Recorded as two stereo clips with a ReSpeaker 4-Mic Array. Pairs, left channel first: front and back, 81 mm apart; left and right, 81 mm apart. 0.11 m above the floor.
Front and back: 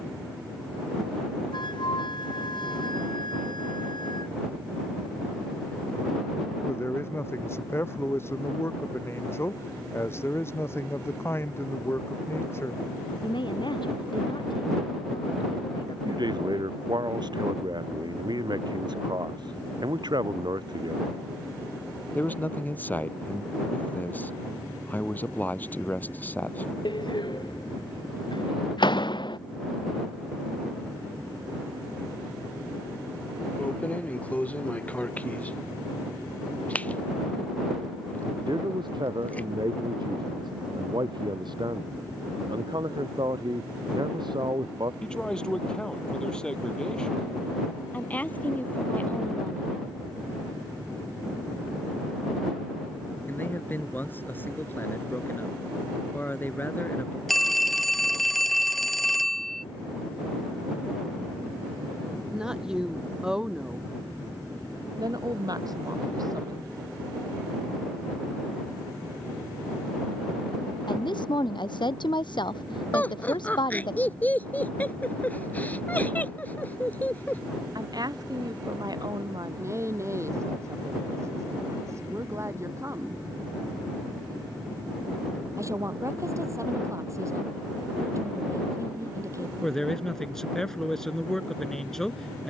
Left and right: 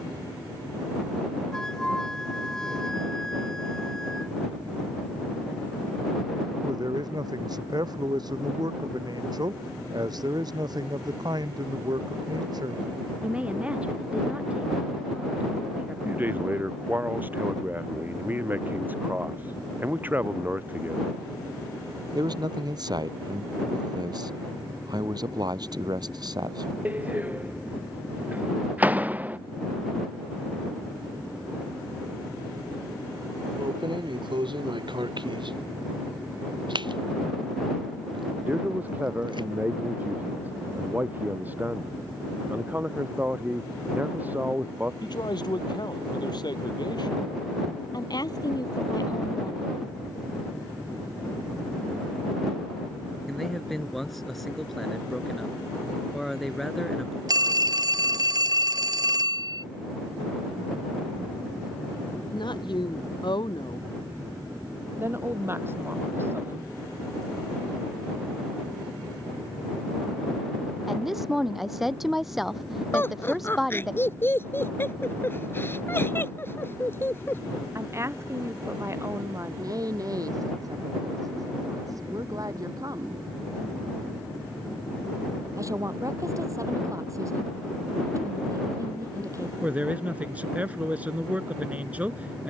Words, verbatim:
For there is nothing superfluous in the work of an angel, as there is nothing of the kind in the work of nature. A few days later, Quarles telegraphed me to meet him at King's Cross, and we traveled north together. There was nothing in sight, and as I was obliged to rest to satisfy. Opening and closing my car keys. Deirdre was clever in maiden achievements, and wifely understanding. And Connachar thought he never saw with but he tries to account for their segregation. I'm asking you for my own money. Can they have been once a single planet broken up? Or are they rather in a... Not you. Oh no. Then old Maximov was summoned. And this morning I said to myself that the first body that... I'm asking you for my own money. Nay, nay, said several voices. We're glad you've come. I shall want breakfast at seven o'clock, Susan. For there is nothing superfluous in the work of an angel,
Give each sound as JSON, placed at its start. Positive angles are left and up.
{"t": 1.5, "sound": "a flute", "azimuth_deg": 10}
{"t": 6.6, "sound": "a man speaking", "azimuth_deg": -60}
{"t": 13.2, "sound": "a woman speaking", "azimuth_deg": -15}
{"t": 16.1, "sound": "a man speaking", "azimuth_deg": -155}
{"t": 22.1, "sound": "a man speaking", "azimuth_deg": -65}
{"t": 26.9, "sound": "a door slam", "azimuth_deg": -20}
{"t": 33.6, "sound": "keys jangling", "azimuth_deg": -75}
{"t": 38.5, "sound": "a man speaking", "azimuth_deg": -160}
{"t": 45.0, "sound": "a man speaking", "azimuth_deg": 75}
{"t": 47.9, "sound": "a woman speaking", "azimuth_deg": 65}
{"t": 53.3, "sound": "a man speaking", "azimuth_deg": 5}
{"t": 57.3, "sound": "a phone ringing", "azimuth_deg": -90}
{"t": 62.3, "sound": "a woman speaking", "azimuth_deg": 100}
{"t": 65.0, "sound": "a woman speaking", "azimuth_deg": -150}
{"t": 70.9, "sound": "a woman speaking", "azimuth_deg": -5}
{"t": 72.9, "sound": "laughter", "azimuth_deg": 55}
{"t": 77.8, "sound": "a woman speaking", "azimuth_deg": -145}
{"t": 79.6, "sound": "a woman speaking", "azimuth_deg": -130}
{"t": 85.6, "sound": "a woman speaking", "azimuth_deg": -135}
{"t": 89.6, "sound": "a man speaking", "azimuth_deg": -70}